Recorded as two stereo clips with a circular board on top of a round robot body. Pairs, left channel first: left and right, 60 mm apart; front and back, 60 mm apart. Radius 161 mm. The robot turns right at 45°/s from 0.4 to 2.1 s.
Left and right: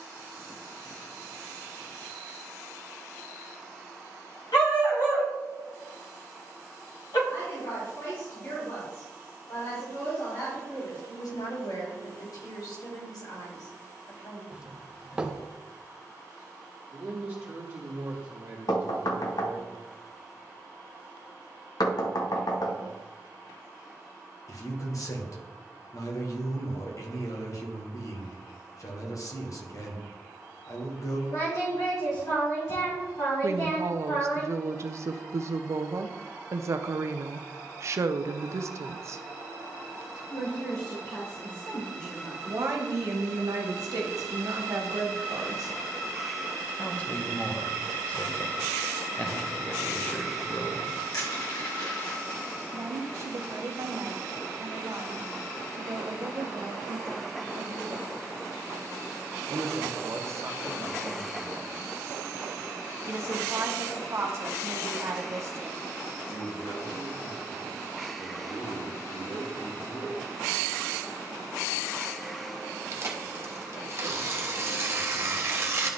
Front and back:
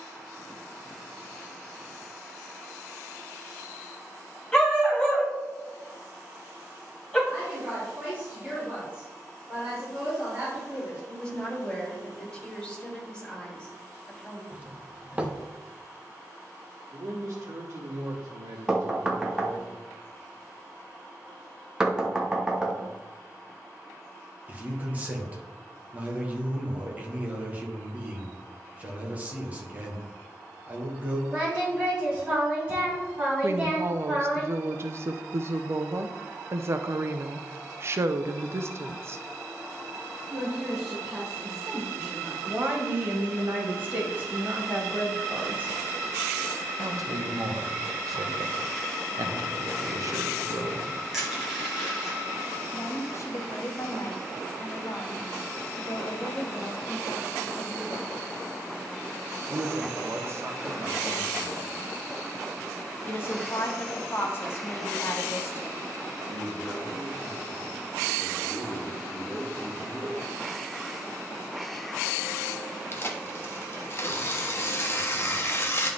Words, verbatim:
But I suppose I'll have to prove it. He was not aware that the tears stood in his eyes, but held him. The wind has turned to the north tonight at the top of the hill. If you consent, neither you nor any other human being shall ever see us again. I will go. London Bridge is falling down, falling when down, When he follows falling. The villages of Bezubola and Zakharina showed in the distance. Your years surpass in centuries. Why we in the United States do not have bread cards. I'll take more, said Betty, after letting the years roll. Then she departed by night and the dawn to go over the hill and pass the river. Listen to what's something on the It is implied that the process may be atavistic. The objective is really related to it.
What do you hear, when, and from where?
4.5 s a dog barking: 80° left, 2.5 m
7.3 s a woman speaking: 115° left, 3.5 m
11.1 s a woman speaking: 75° left, 3 m
14.5 s a doorbell: 145° right, 1.0 m
16.9 s a man speaking: 145° right, 1.7 m
18.7 s knocking: 100° left, 0.9 m
24.5 s a man speaking: 115° left, 1.7 m
31.3 s singing: 115° left, 3 m
33.4 s a woman speaking: 135° right, 0.5 m
40.3 s a woman speaking: 95° left, 1.6 m
42.5 s a woman speaking: 120° right, 1.6 m
46.8 s a man speaking: 155° left, 1.4 m
51.1 s crushing: 100° left, 3 m
52.7 s a woman speaking: 45° right, 1.0 m
59.5 s a man speaking: 135° right, 1.0 m
63.1 s a woman speaking: 50° right, 1.6 m
66.3 s a man speaking: 80° left, 2.5 m
72.9 s tearing paper: 45° right, 1.2 m